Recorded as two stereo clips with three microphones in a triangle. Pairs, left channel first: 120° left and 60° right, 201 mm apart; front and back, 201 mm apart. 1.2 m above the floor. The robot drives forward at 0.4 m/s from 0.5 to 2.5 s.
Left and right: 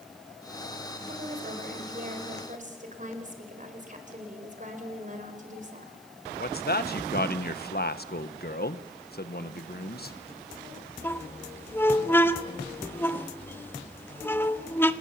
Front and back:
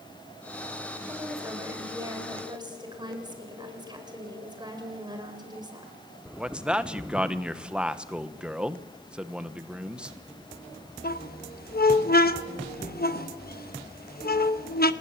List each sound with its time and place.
1.1 s a woman speaking: 105° right, 4 m; by 6.0 s 110° right, 4.5 m
6.4 s a man speaking: 95° left, 1.2 m
11.0 s a squeak: 40° left, 1.0 m